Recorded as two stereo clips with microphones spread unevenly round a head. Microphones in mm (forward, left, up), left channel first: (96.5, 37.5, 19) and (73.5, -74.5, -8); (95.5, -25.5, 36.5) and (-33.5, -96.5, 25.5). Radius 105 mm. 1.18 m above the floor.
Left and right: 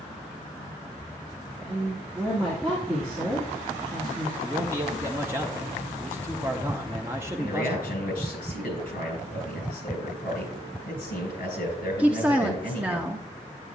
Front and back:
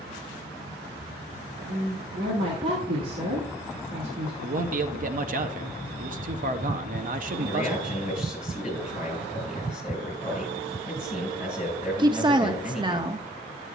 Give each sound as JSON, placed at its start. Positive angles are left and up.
{"t": 1.6, "sound": "a woman speaking", "azimuth_deg": 180, "distance_m": 1.8}
{"t": 4.4, "sound": "a man speaking", "azimuth_deg": -165, "distance_m": 0.6}
{"t": 7.4, "sound": "a man speaking", "azimuth_deg": 90, "distance_m": 5.0}
{"t": 12.0, "sound": "a woman speaking", "azimuth_deg": -145, "distance_m": 0.6}